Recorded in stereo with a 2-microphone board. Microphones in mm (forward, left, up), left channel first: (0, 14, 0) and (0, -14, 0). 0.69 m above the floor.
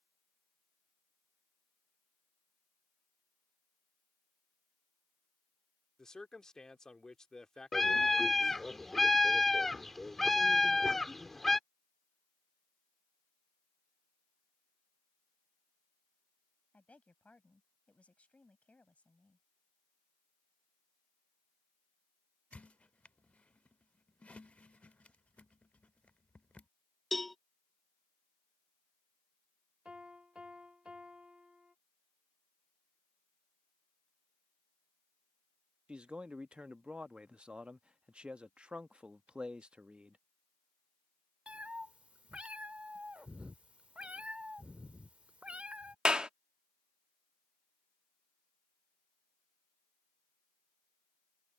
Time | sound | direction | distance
6.0 | a man speaking | 25° left (ahead or behind) | ?
7.7 | a scream | 10° left (ahead or behind) | ?
16.7 | a woman speaking | 60° left (ahead or behind) | ?
22.5 | a squeak | 60° left (ahead or behind) | ?
27.1 | a cowbell | 5° left (ahead or behind) | ?
29.9 | a piano | 40° right (ahead or behind) | ?
35.9 | a man speaking | 40° right (ahead or behind) | ?
41.5 | a cat meowing | 50° right (ahead or behind) | ?
46.0 | a clap | 35° right (ahead or behind) | ?